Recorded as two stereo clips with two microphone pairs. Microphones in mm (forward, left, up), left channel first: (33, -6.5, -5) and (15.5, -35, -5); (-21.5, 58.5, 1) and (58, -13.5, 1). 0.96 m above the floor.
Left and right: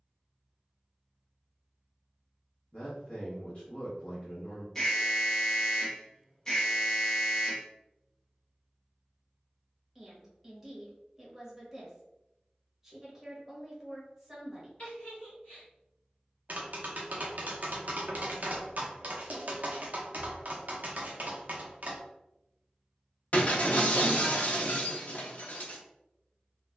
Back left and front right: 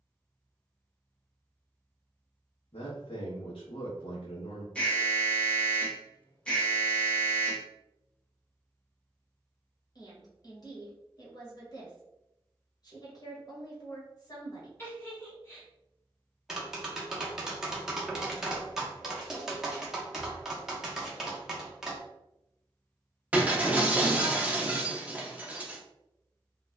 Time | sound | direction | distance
2.7 | a man speaking | 115° left | 0.7 m
4.8 | an alarm | 80° left | 0.8 m
9.9 | a woman speaking | 165° left | 1.1 m
14.8 | a giggle | 80° left | 1.0 m
16.5 | tapping | 125° right | 0.6 m
23.3 | breaking glass | 35° left | 0.6 m